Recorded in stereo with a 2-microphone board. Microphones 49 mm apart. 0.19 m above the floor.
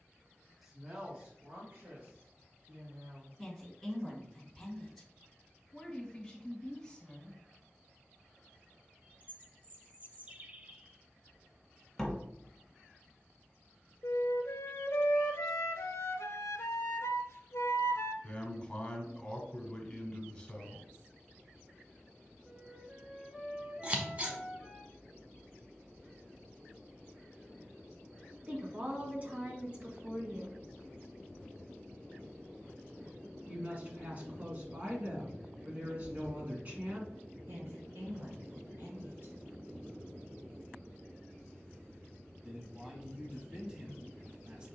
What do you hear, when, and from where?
0.6 s a woman speaking: 5° right (ahead or behind), 1.3 m; by 3.4 s 50° right (ahead or behind), 3.5 m
3.4 s a woman speaking: centre (ahead or behind), 1.9 m
5.7 s a woman speaking: 15° left (ahead or behind), 1.9 m
9.0 s a bird: 35° right (ahead or behind), 0.5 m
12.0 s a door slam: 10° left (ahead or behind), 1.6 m
14.0 s a flute: 75° left (ahead or behind), 0.6 m
18.2 s a man speaking: 20° left (ahead or behind), 1.3 m
22.4 s a flute: 15° right (ahead or behind), 0.8 m
23.8 s scissors: 30° right (ahead or behind), 1.2 m
28.5 s a woman speaking: 30° right (ahead or behind), 1.5 m
33.5 s a woman speaking: 35° right (ahead or behind), 2.0 m
36.0 s a toilet flushing: 55° right (ahead or behind), 1.6 m
37.5 s a woman speaking: 50° right (ahead or behind), 2.5 m
42.4 s a man speaking: 20° right (ahead or behind), 1.0 m